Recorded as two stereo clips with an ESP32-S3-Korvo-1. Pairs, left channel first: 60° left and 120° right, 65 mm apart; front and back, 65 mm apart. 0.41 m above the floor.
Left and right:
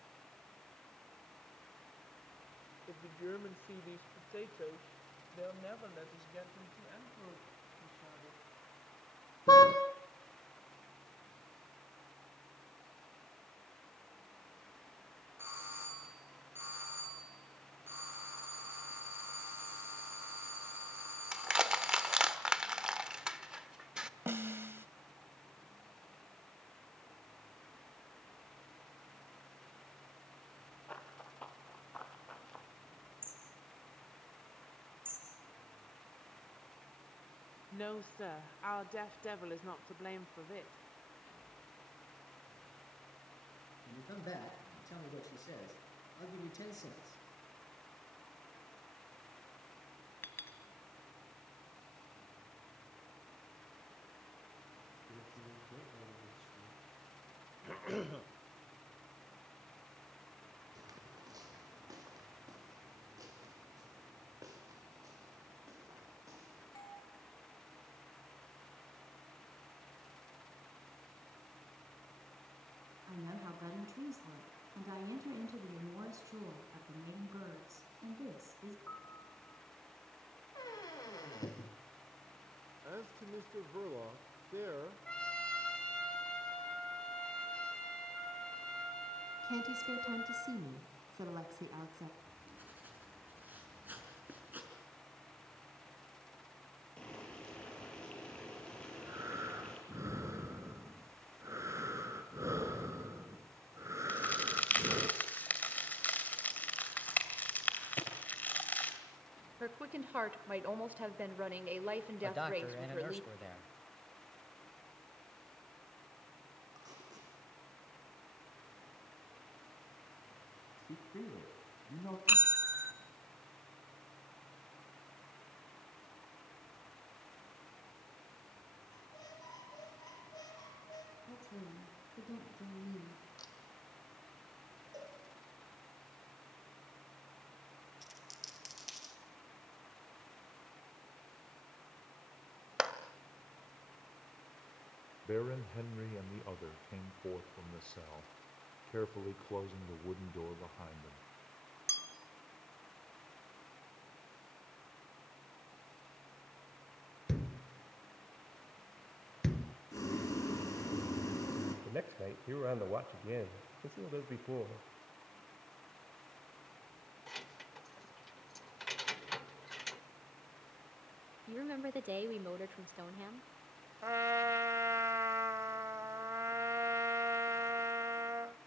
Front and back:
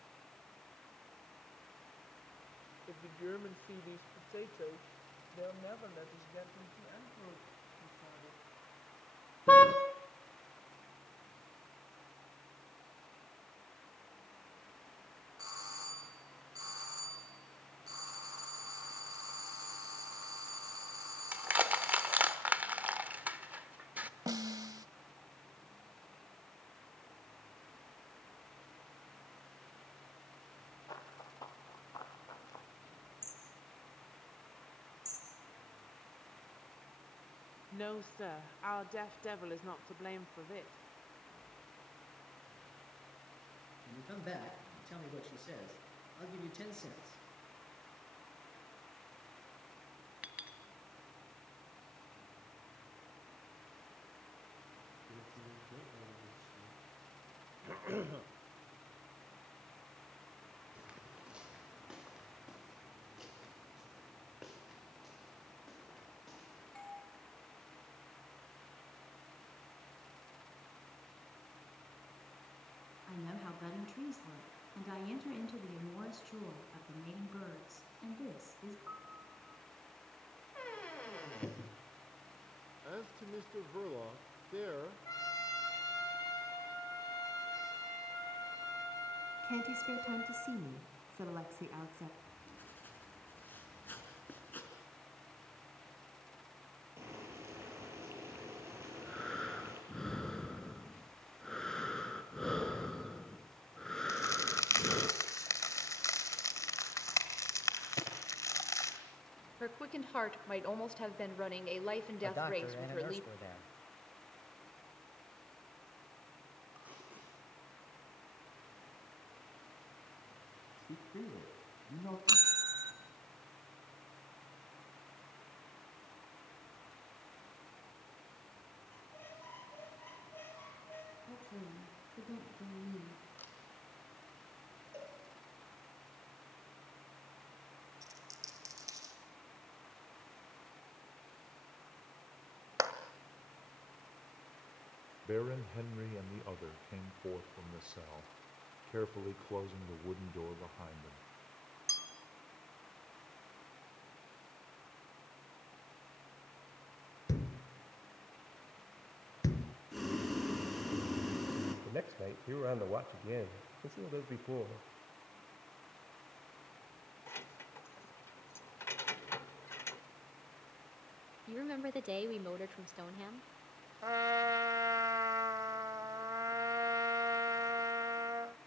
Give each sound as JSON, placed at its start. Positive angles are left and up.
{"t": 2.9, "sound": "a woman speaking", "azimuth_deg": 75, "distance_m": 1.1}
{"t": 9.5, "sound": "a car horn", "azimuth_deg": 65, "distance_m": 2.5}
{"t": 15.4, "sound": "a doorbell", "azimuth_deg": -170, "distance_m": 9.0}
{"t": 21.3, "sound": "crushing", "azimuth_deg": 180, "distance_m": 1.2}
{"t": 24.3, "sound": "a snare drum", "azimuth_deg": -170, "distance_m": 0.8}
{"t": 30.9, "sound": "running footsteps", "azimuth_deg": -5, "distance_m": 4.0}
{"t": 33.2, "sound": "hammering", "azimuth_deg": -175, "distance_m": 8.0}
{"t": 37.7, "sound": "a woman speaking", "azimuth_deg": 35, "distance_m": 0.8}
{"t": 43.9, "sound": "a man speaking", "azimuth_deg": 80, "distance_m": 6.5}
{"t": 50.2, "sound": "a clink", "azimuth_deg": 115, "distance_m": 1.7}
{"t": 55.1, "sound": "a man speaking", "azimuth_deg": 145, "distance_m": 7.0}
{"t": 57.6, "sound": "a cough", "azimuth_deg": 150, "distance_m": 1.4}
{"t": 60.8, "sound": "footsteps", "azimuth_deg": -105, "distance_m": 5.0}
{"t": 66.8, "sound": "a doorbell", "azimuth_deg": 80, "distance_m": 5.0}
{"t": 73.1, "sound": "a woman speaking", "azimuth_deg": -90, "distance_m": 5.0}
{"t": 78.9, "sound": "a piano", "azimuth_deg": 120, "distance_m": 2.5}
{"t": 80.5, "sound": "a squeak", "azimuth_deg": 70, "distance_m": 3.5}
{"t": 82.8, "sound": "a man speaking", "azimuth_deg": -120, "distance_m": 1.1}
{"t": 85.0, "sound": "a trumpet", "azimuth_deg": -15, "distance_m": 7.0}
{"t": 89.4, "sound": "a woman speaking", "azimuth_deg": -130, "distance_m": 3.5}
{"t": 92.2, "sound": "writing", "azimuth_deg": -55, "distance_m": 4.5}
{"t": 97.0, "sound": "boiling", "azimuth_deg": 135, "distance_m": 9.5}
{"t": 98.8, "sound": "breathing", "azimuth_deg": -80, "distance_m": 3.0}
{"t": 104.1, "sound": "a crack", "azimuth_deg": 5, "distance_m": 2.5}
{"t": 108.0, "sound": "a clap", "azimuth_deg": 10, "distance_m": 7.5}
{"t": 109.6, "sound": "a woman speaking", "azimuth_deg": -65, "distance_m": 1.8}
{"t": 112.2, "sound": "a man speaking", "azimuth_deg": -30, "distance_m": 1.7}
{"t": 116.8, "sound": "tape being pulled", "azimuth_deg": -115, "distance_m": 9.5}
{"t": 120.8, "sound": "a man speaking", "azimuth_deg": 25, "distance_m": 3.0}
{"t": 122.3, "sound": "a bell", "azimuth_deg": -175, "distance_m": 1.1}
{"t": 128.9, "sound": "a squeak", "azimuth_deg": 55, "distance_m": 5.0}
{"t": 131.3, "sound": "a woman speaking", "azimuth_deg": 70, "distance_m": 7.0}
{"t": 133.4, "sound": "a camera shutter", "azimuth_deg": 60, "distance_m": 2.5}
{"t": 134.9, "sound": "a cowbell", "azimuth_deg": -130, "distance_m": 7.0}
{"t": 138.0, "sound": "a dropped coin", "azimuth_deg": 155, "distance_m": 2.5}
{"t": 142.8, "sound": "a clap", "azimuth_deg": 165, "distance_m": 1.7}
{"t": 145.2, "sound": "a man speaking", "azimuth_deg": 120, "distance_m": 1.0}
{"t": 151.9, "sound": "a bell", "azimuth_deg": 20, "distance_m": 1.6}
{"t": 157.3, "sound": "a thud", "azimuth_deg": -20, "distance_m": 1.5}
{"t": 159.9, "sound": "boiling", "azimuth_deg": 95, "distance_m": 5.5}
{"t": 161.8, "sound": "a man speaking", "azimuth_deg": -160, "distance_m": 1.4}
{"t": 167.3, "sound": "keys jangling", "azimuth_deg": -25, "distance_m": 0.7}
{"t": 171.5, "sound": "a woman speaking", "azimuth_deg": -125, "distance_m": 0.8}
{"t": 174.0, "sound": "a trumpet", "azimuth_deg": -160, "distance_m": 0.8}